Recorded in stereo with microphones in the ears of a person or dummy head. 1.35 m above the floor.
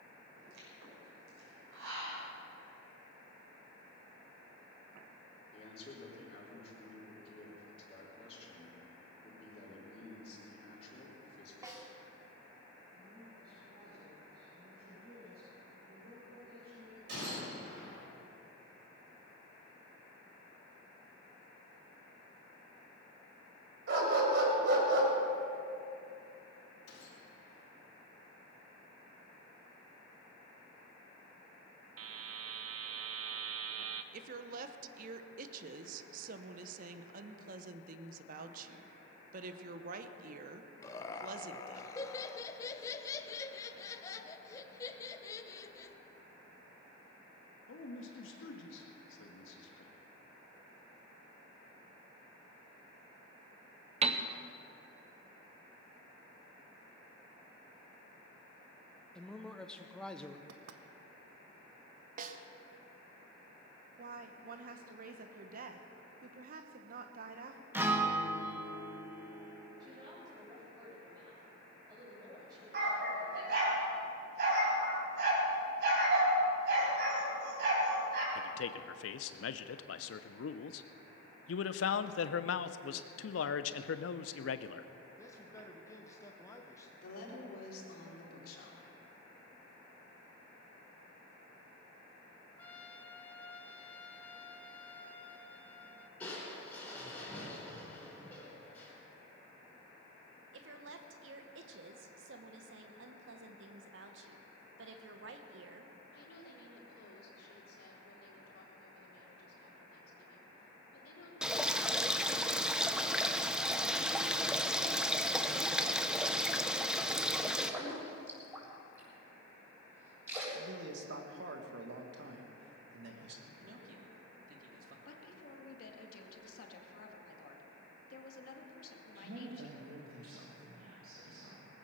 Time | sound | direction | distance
0.4 | a pop | 90° right | 6 m
5.5 | a man speaking | 35° left (ahead or behind) | 3.5 m
11.6 | a snare drum | 15° right (ahead or behind) | 2 m
12.9 | a man speaking | 60° right (ahead or behind) | 3.5 m
17.1 | a gunshot | 65° right (ahead or behind) | 7 m
23.9 | a dog barking | 65° right (ahead or behind) | 3.5 m
26.9 | a gunshot | 80° left | 3.5 m
32.0 | a buzzer | 80° right | 0.6 m
34.1 | a woman speaking | 50° right (ahead or behind) | 1.0 m
40.8 | laughter | 20° left (ahead or behind) | 1.2 m
47.7 | a man speaking | 85° left | 1.8 m
54.0 | a piano | 30° right (ahead or behind) | 0.7 m
59.1 | a man speaking | 5° left (ahead or behind) | 0.7 m
60.5 | knocking | 70° right (ahead or behind) | 0.7 m
62.2 | a snare drum | 50° right (ahead or behind) | 1.1 m
64.0 | a woman speaking | 50° right (ahead or behind) | 1.1 m
67.7 | a guitar | 10° right (ahead or behind) | 0.9 m
69.8 | a woman speaking | 25° right (ahead or behind) | 4 m
72.7 | a dog barking | 65° right (ahead or behind) | 4 m
78.3 | a man speaking | 75° left (ahead or behind) | 0.7 m
85.2 | a man speaking | 15° left (ahead or behind) | 1.2 m
87.0 | a woman speaking | 60° left (ahead or behind) | 4 m
92.6 | a trumpet | 10° left (ahead or behind) | 1.4 m
96.2 | crushing | 10° left (ahead or behind) | 5 m
100.5 | a woman speaking | 70° right (ahead or behind) | 1.2 m
106.1 | a woman speaking | 65° left (ahead or behind) | 4 m
111.4 | dripping | 5° right (ahead or behind) | 0.8 m
117.7 | a splash | 15° right (ahead or behind) | 6.5 m
120.5 | a man speaking | 65° right (ahead or behind) | 1.5 m
123.5 | a man speaking | 55° right (ahead or behind) | 2 m
125.0 | a woman speaking | 55° left (ahead or behind) | 1.9 m
129.2 | a man speaking | 50° right (ahead or behind) | 1.6 m